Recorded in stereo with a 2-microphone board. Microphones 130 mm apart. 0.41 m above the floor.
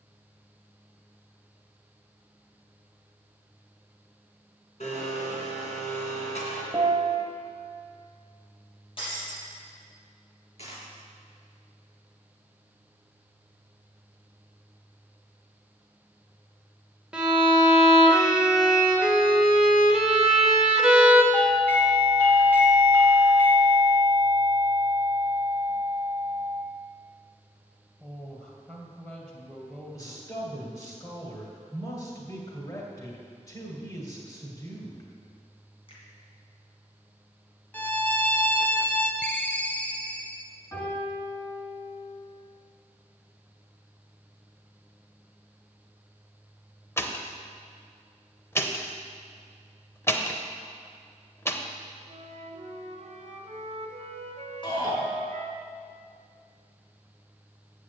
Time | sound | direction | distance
4.8 | a blender | 65° left (ahead or behind) | 2.5 m
6.7 | a piano | 35° right (ahead or behind) | 1.1 m
9.0 | breaking glass | 45° left (ahead or behind) | 4 m
10.6 | a dropped coin | 55° left (ahead or behind) | 3 m
17.1 | a violin | 5° right (ahead or behind) | 1.2 m
21.3 | a doorbell | 15° left (ahead or behind) | 1.2 m
28.0 | a man speaking | 10° left (ahead or behind) | 2.0 m
29.9 | a man speaking | 30° left (ahead or behind) | 2 m
35.9 | a finger snap | 45° left (ahead or behind) | 3 m
37.7 | a violin | 15° left (ahead or behind) | 0.7 m
39.2 | a ringtone | 15° left (ahead or behind) | 0.7 m
40.7 | a piano | 25° left (ahead or behind) | 4 m
47.0 | a pop | 20° left (ahead or behind) | 0.7 m
52.1 | a flute | 60° right (ahead or behind) | 1.3 m
54.6 | a shout | 40° left (ahead or behind) | 4.5 m